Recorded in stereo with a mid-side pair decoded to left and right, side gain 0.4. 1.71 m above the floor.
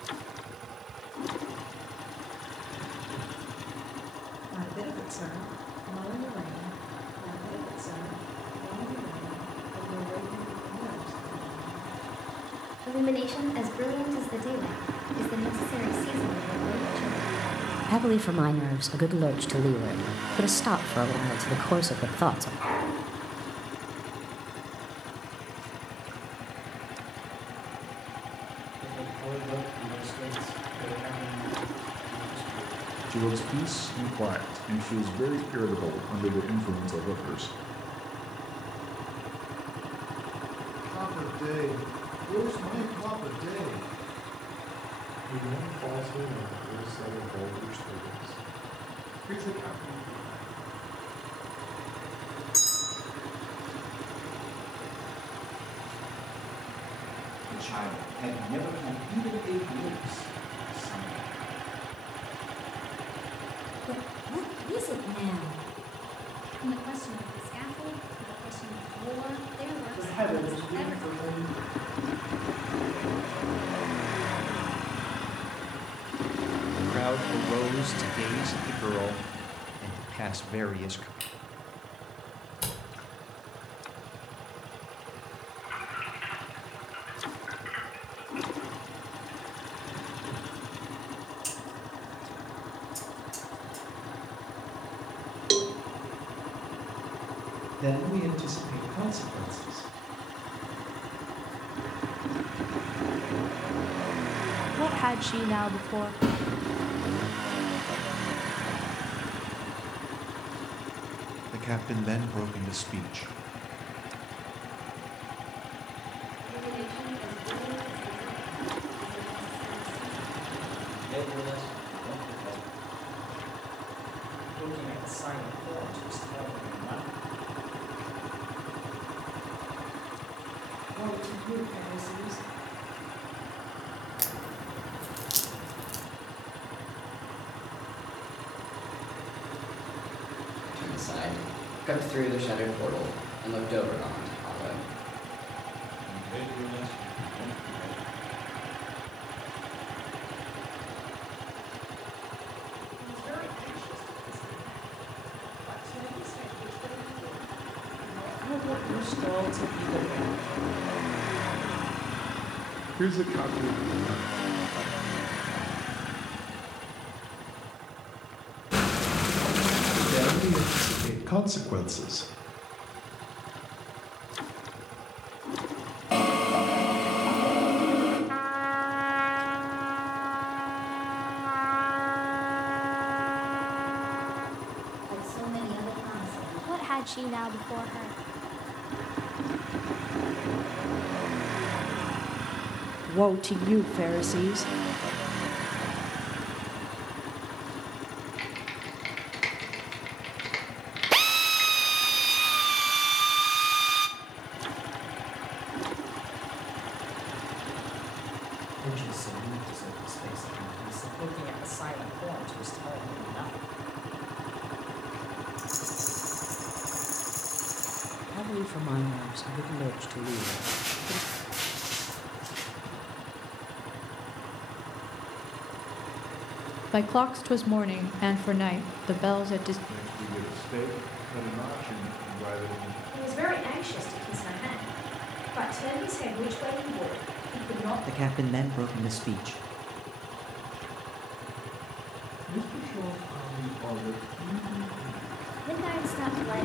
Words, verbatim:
Not a bit of it, sir. Mowing the rain. Not a bit of it, sir. Mowing the rain. Over a waiting universe. Illumination as brilliant as the daylight is the necessary seasoning of literature. Happily for my nerves, a good lurch to leeward put a stop for a while to the course of her thoughts on her. She looks peace and quiet, and she is very irritable under the influence of others. Cop a day. Where's my cop a day? We don't falsely know where to sell the vulgar statements. Here's the captain. The child had never had even a glimpse of sunlight. But what is it now? From the question of the scaffold, to the question of war, their works for heavens never The crowd arose to gaze at the girl and to pass various comments. Then we anticipate consequences. What had she now before? The captain then broke into speech. Looking at the sign of thorns was telling me nothing. What to do, Pharisees? Turned aside, crept through the shuttered portal, and looked over onto Hollow. Here's a copy. Then we anticipate consequences. Like so many other promises. What had she now before her? Woe to you, Pharisees. Interested in the open space of peace, looking at the silent forms was telling me nothing. Heavily for my nerves, a little lurch to leeward. By clocks 'twas morning, and for night the bells at distance. Next we get a steak, cut a notch, and ride it in. He was very anxious to kiss her hand, but turn his head which way he would, he could not. The captain then broke into speech. Mister Shaw's army are refusing. Midnight stopped light.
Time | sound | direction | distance
4.5 | a woman speaking | 10° left | 1.6 m
7.2 | a woman speaking | 15° left | 3.5 m
12.9 | a woman speaking | 15° left | 2 m
17.9 | a woman speaking | 10° right | 0.6 m
22.6 | a clunk | straight ahead | 4.5 m
28.8 | a man speaking | 35° right | 2.5 m
33.1 | a man speaking | 15° right | 0.8 m
40.9 | a man speaking | 25° right | 1.5 m
45.3 | a man speaking | 50° right | 2 m
49.3 | a man speaking | straight ahead | 3.5 m
52.5 | a bell | 25° left | 4 m
57.5 | a man speaking | 30° right | 4 m
63.9 | a woman speaking | 25° left | 1.7 m
66.6 | a woman speaking | 5° left | 1.7 m
70.0 | a woman speaking | 60° right | 3.5 m
76.8 | a man speaking | 40° left | 0.8 m
81.2 | a camera shutter | 30° left | 3 m
85.6 | keys jangling | 5° left | 4 m
91.4 | scissors | 5° right | 3.5 m
95.5 | a cowbell | 55° right | 0.7 m
97.8 | a man speaking | 65° right | 1.9 m
104.8 | a woman speaking | 10° right | 0.6 m
106.2 | a thud | 10° right | 3.5 m
111.5 | a man speaking | 20° right | 0.9 m
116.4 | a woman speaking | 35° right | 3.5 m
120.9 | a man speaking | 10° right | 4 m
124.6 | a man speaking | 45° right | 3.5 m
130.9 | a woman speaking | 65° right | 2 m
134.2 | a crack | 10° right | 0.7 m
140.7 | a man speaking | straight ahead | 3.5 m
146.1 | a man speaking | 40° right | 2.0 m
153.0 | a man speaking | 35° right | 4.5 m
158.4 | a woman speaking | 50° right | 1.1 m
163.0 | a man speaking | 35° right | 0.8 m
168.7 | breathing | 30° left | 0.5 m
170.1 | a man speaking | 40° left | 1.4 m
176.1 | a drill | 45° left | 1.9 m
178.3 | a trumpet | 15° right | 0.6 m
185.1 | a woman speaking | 70° right | 2.5 m
186.7 | a woman speaking | 15° right | 0.6 m
193.1 | a woman speaking | 5° right | 0.5 m
198.4 | typing on a keyboard | 15° left | 1.7 m
201.1 | a drill | 40° right | 0.7 m
208.8 | a man speaking | 30° left | 2.5 m
211.2 | a man speaking | 15° left | 2 m
215.6 | a rattle | 20° left | 0.7 m
218.3 | a woman speaking | 35° left | 0.7 m
220.2 | crumpling | 10° right | 2.0 m
226.9 | a woman speaking | 45° left | 0.6 m
229.9 | a man speaking | 30° right | 1.8 m
233.1 | a man speaking | 25° left | 3.5 m
238.1 | a man speaking | 50° right | 0.5 m
242.5 | a man speaking | 35° left | 3.5 m
245.7 | a woman speaking | 5° right | 1.6 m